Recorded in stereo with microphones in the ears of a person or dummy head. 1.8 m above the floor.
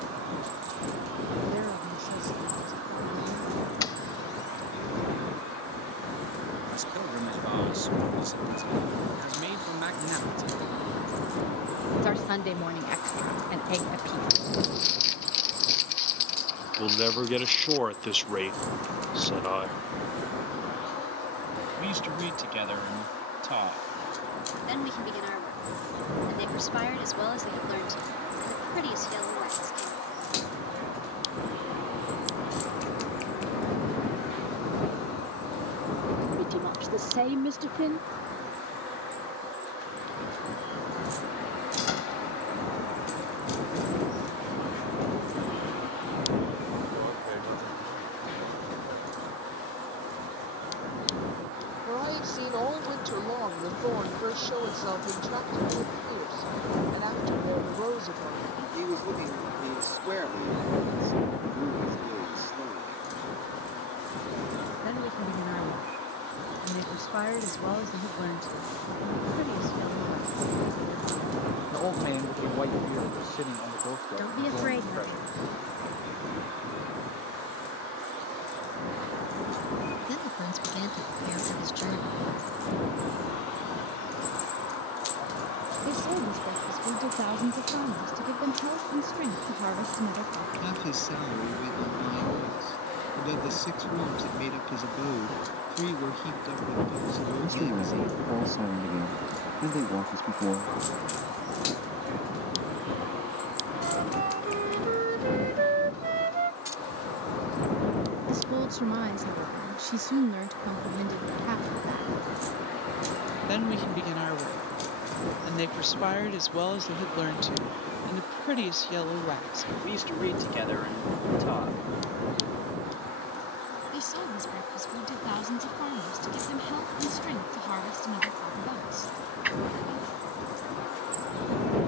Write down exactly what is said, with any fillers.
Bare necessities only. This pilgrimage vows simplicity as made for magnanimity. It's our Sunday morning extra, an egg apiece. We'll never get ashore at this rate, said I. We used to read together and talk. Then we can begin our work. And they perspired as well as they had learned to, and the prettiest yellow wax came out. Pretty much the same, Mister Finn. For I had seen all winter long the thorn first show itself intractable and fierce, and after bear the rose upon it. He was looking at me squarely, and drew his gaze slowly. Then we can begin our work. And they perspired as well as they had learned to, and the prettiest yellow wax came out. An old man with a white beard was sitting on the doorstep. Don't be afraid, Nigel. Then the friends began to prepare for his journey. They sold this breakfast food to thousands of farmers to give them health and strength to harvest another crop. Half his salary went on buying books, and of the six rooms that made up his abode, three were heaped up with books and Once they were seated, the fall silent again, and they walked as before. Despoled surmise, however, she soon learned to comprehend it but half of that. Then we can begin our work. And they perspired as well as they had learned to, and the prettiest yellow wax. We used to read together and talk. They sold this breakfast food to thousands of farmers to give them health and strength to harvest another crop of oats.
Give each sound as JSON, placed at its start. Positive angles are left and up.
{"t": 1.5, "sound": "a woman speaking", "side_deg": -70}
{"t": 3.8, "sound": "a doorbell", "side_deg": 25}
{"t": 6.7, "sound": "a man speaking", "side_deg": -80}
{"t": 12.0, "sound": "a woman speaking", "side_deg": 45}
{"t": 14.3, "sound": "crumpling", "side_deg": 65}
{"t": 16.8, "sound": "a man speaking", "side_deg": 0}
{"t": 21.8, "sound": "a man speaking", "side_deg": -45}
{"t": 24.7, "sound": "a woman speaking", "side_deg": 75}
{"t": 36.4, "sound": "a woman speaking", "side_deg": -50}
{"t": 41.8, "sound": "a door slam", "side_deg": 75}
{"t": 46.9, "sound": "a man speaking", "side_deg": -85}
{"t": 51.9, "sound": "a woman speaking", "side_deg": -25}
{"t": 58.7, "sound": "a man speaking", "side_deg": -10}
{"t": 64.8, "sound": "a woman speaking", "side_deg": 75}
{"t": 71.7, "sound": "a man speaking", "side_deg": 15}
{"t": 74.2, "sound": "a woman speaking", "side_deg": 65}
{"t": 80.1, "sound": "a woman speaking", "side_deg": 65}
{"t": 85.8, "sound": "a woman speaking", "side_deg": -50}
{"t": 90.6, "sound": "a man speaking", "side_deg": 40}
{"t": 97.4, "sound": "a man speaking", "side_deg": -10}
{"t": 103.7, "sound": "a flute", "side_deg": -45}
{"t": 106.7, "sound": "keys jangling", "side_deg": -15}
{"t": 108.3, "sound": "a woman speaking", "side_deg": -55}
{"t": 113.5, "sound": "a woman speaking", "side_deg": 45}
{"t": 119.8, "sound": "a man speaking", "side_deg": 20}
{"t": 123.9, "sound": "a woman speaking", "side_deg": 65}
{"t": 128.2, "sound": "a whoosh", "side_deg": -5}